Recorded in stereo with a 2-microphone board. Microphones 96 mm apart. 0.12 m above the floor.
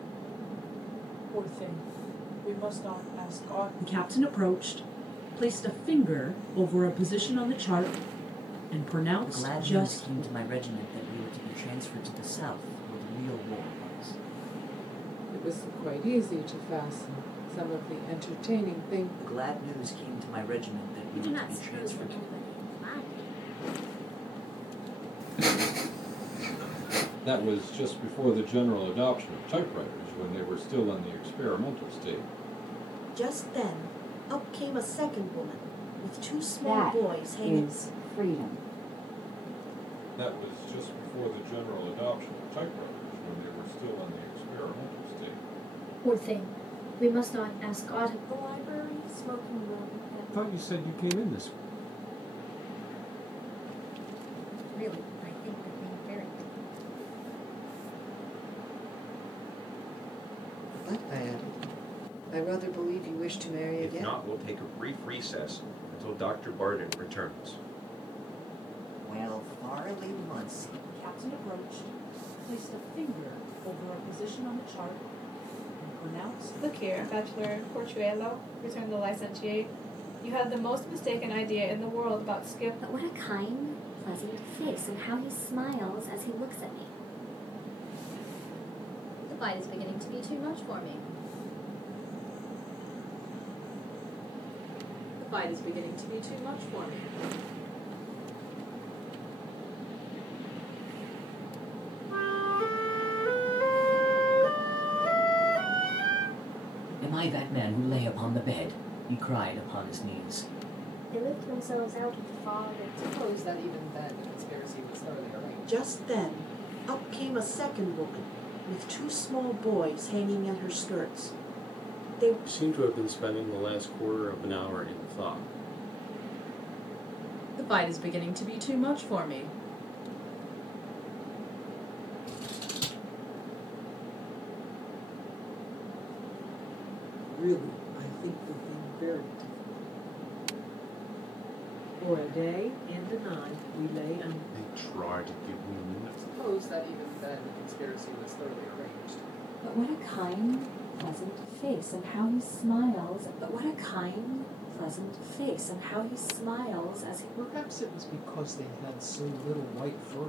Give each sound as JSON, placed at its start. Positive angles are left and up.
{"t": 1.3, "sound": "a woman speaking", "side_deg": 0, "distance_m": 4.0}
{"t": 3.8, "sound": "a woman speaking", "side_deg": 20, "distance_m": 1.7}
{"t": 9.3, "sound": "a man speaking", "side_deg": 15, "distance_m": 1.6}
{"t": 15.3, "sound": "a woman speaking", "side_deg": -5, "distance_m": 1.9}
{"t": 19.2, "sound": "a man speaking", "side_deg": -10, "distance_m": 1.2}
{"t": 21.1, "sound": "a woman speaking", "side_deg": 20, "distance_m": 1.1}
{"t": 25.2, "sound": "laughter", "side_deg": 0, "distance_m": 2.5}
{"t": 27.2, "sound": "a man speaking", "side_deg": 5, "distance_m": 2.5}
{"t": 33.2, "sound": "a woman speaking", "side_deg": -5, "distance_m": 1.4}
{"t": 36.6, "sound": "a woman speaking", "side_deg": -10, "distance_m": 2.5}
{"t": 40.2, "sound": "a man speaking", "side_deg": -25, "distance_m": 2.5}
{"t": 46.0, "sound": "a woman speaking", "side_deg": 5, "distance_m": 1.9}
{"t": 48.3, "sound": "a woman speaking", "side_deg": -10, "distance_m": 3.5}
{"t": 50.3, "sound": "a man speaking", "side_deg": 20, "distance_m": 1.2}
{"t": 54.7, "sound": "a woman speaking", "side_deg": 10, "distance_m": 1.8}
{"t": 60.9, "sound": "a man speaking", "side_deg": 5, "distance_m": 1.7}
{"t": 63.8, "sound": "a man speaking", "side_deg": 5, "distance_m": 1.5}
{"t": 69.0, "sound": "a man speaking", "side_deg": 10, "distance_m": 2.5}
{"t": 70.9, "sound": "a woman speaking", "side_deg": 5, "distance_m": 3.0}
{"t": 76.6, "sound": "a woman speaking", "side_deg": 0, "distance_m": 2.5}
{"t": 82.8, "sound": "a woman speaking", "side_deg": -20, "distance_m": 1.4}
{"t": 89.3, "sound": "a woman speaking", "side_deg": 10, "distance_m": 1.3}
{"t": 95.2, "sound": "a woman speaking", "side_deg": -20, "distance_m": 1.8}
{"t": 102.1, "sound": "a flute", "side_deg": 10, "distance_m": 1.0}
{"t": 107.0, "sound": "a man speaking", "side_deg": -40, "distance_m": 2.0}
{"t": 111.1, "sound": "a woman speaking", "side_deg": 10, "distance_m": 3.5}
{"t": 113.0, "sound": "a man speaking", "side_deg": -20, "distance_m": 2.5}
{"t": 115.7, "sound": "a woman speaking", "side_deg": -10, "distance_m": 1.4}
{"t": 122.5, "sound": "a man speaking", "side_deg": 15, "distance_m": 1.2}
{"t": 127.6, "sound": "a woman speaking", "side_deg": 0, "distance_m": 1.3}
{"t": 132.3, "sound": "scissors", "side_deg": 15, "distance_m": 2.5}
{"t": 137.3, "sound": "a woman speaking", "side_deg": -40, "distance_m": 1.8}
{"t": 142.0, "sound": "a woman speaking", "side_deg": -10, "distance_m": 1.8}
{"t": 144.5, "sound": "a man speaking", "side_deg": 15, "distance_m": 1.1}
{"t": 146.2, "sound": "a man speaking", "side_deg": -15, "distance_m": 1.7}
{"t": 149.6, "sound": "a woman speaking", "side_deg": 10, "distance_m": 2.5}
{"t": 153.4, "sound": "a woman speaking", "side_deg": -35, "distance_m": 1.9}
{"t": 157.4, "sound": "a woman speaking", "side_deg": 15, "distance_m": 3.0}